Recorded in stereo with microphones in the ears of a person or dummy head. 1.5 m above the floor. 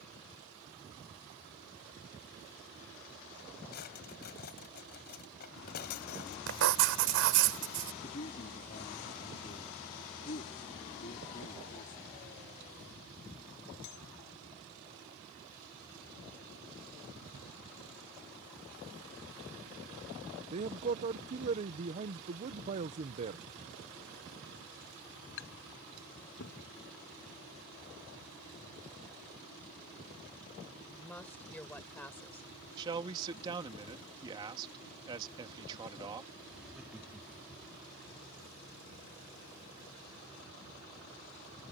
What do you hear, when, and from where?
3.7 s a drawer: 50° left (ahead or behind)
6.5 s writing: 70° right (ahead or behind)
8.0 s a man speaking: 40° left (ahead or behind)
13.8 s cutlery clinking: 70° left (ahead or behind)
20.5 s a man speaking: 40° right (ahead or behind)
25.4 s tapping: 70° left (ahead or behind)
30.8 s a woman speaking: 10° left (ahead or behind)
32.8 s a man speaking: 25° right (ahead or behind)
36.5 s laughter: 5° right (ahead or behind)